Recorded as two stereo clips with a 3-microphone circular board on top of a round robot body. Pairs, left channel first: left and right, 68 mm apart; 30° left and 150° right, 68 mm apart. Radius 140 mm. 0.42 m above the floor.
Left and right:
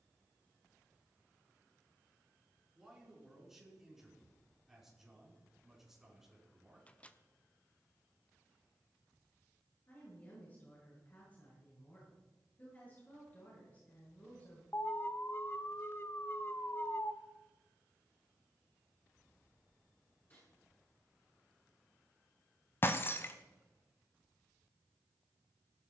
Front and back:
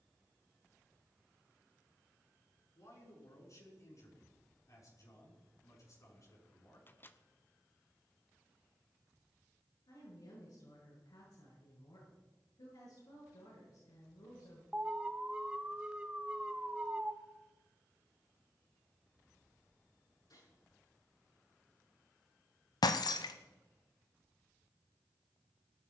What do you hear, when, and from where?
2.8 s a man speaking: 5° right, 5.5 m
6.9 s a microwave: 40° left, 1.1 m
9.9 s a woman speaking: 30° left, 8 m
14.7 s an alarm: 140° left, 1.1 m
20.3 s a gunshot: 30° left, 8 m
22.8 s breaking glass: 30° left, 0.6 m